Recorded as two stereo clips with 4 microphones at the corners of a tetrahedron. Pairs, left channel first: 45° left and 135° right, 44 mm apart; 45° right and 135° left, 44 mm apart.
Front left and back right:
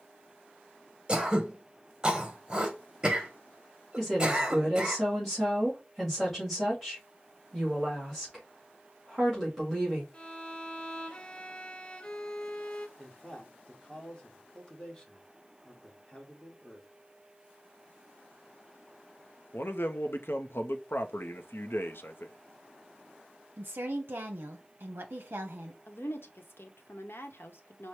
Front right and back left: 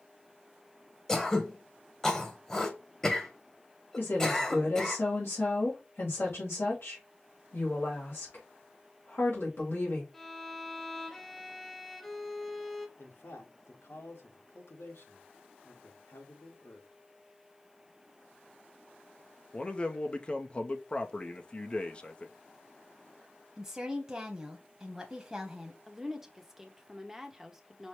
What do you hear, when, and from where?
1.1 s throat clearing: 100° right, 1.2 m
4.0 s a woman speaking: 45° right, 1.8 m
10.1 s a violin: 35° left, 0.6 m
13.0 s a man speaking: 30° right, 1.4 m
19.5 s a man speaking: 20° left, 0.5 m
23.6 s a woman speaking: 150° right, 0.6 m
25.9 s a woman speaking: 55° left, 0.8 m